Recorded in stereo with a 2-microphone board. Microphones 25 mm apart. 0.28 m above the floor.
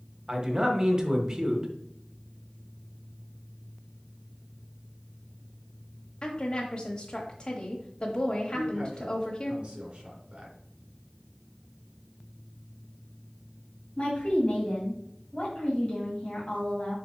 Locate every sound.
0.3 s a man speaking: 30° right (ahead or behind), 1.5 m
6.2 s a woman speaking: 35° left (ahead or behind), 1.1 m
8.5 s a man speaking: 45° right (ahead or behind), 2.5 m
14.0 s a woman speaking: 35° left (ahead or behind), 2 m